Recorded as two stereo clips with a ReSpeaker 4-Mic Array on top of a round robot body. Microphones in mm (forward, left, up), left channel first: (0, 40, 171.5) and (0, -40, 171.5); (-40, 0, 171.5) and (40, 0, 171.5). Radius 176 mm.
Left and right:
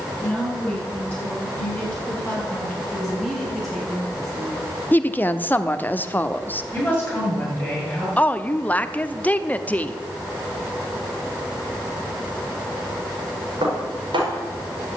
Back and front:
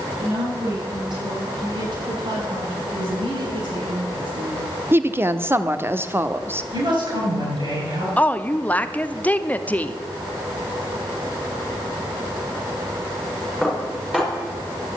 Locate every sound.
0.2 s a woman speaking: 25° left, 9 m; by 2.8 s 5° left, 6 m
2.9 s a woman speaking: 5° left, 6.5 m
4.9 s a woman speaking: 40° left, 1.1 m
6.7 s a woman speaking: 25° left, 8.5 m
8.2 s a woman speaking: 135° left, 1.0 m
13.6 s dishes clattering: 80° right, 6 m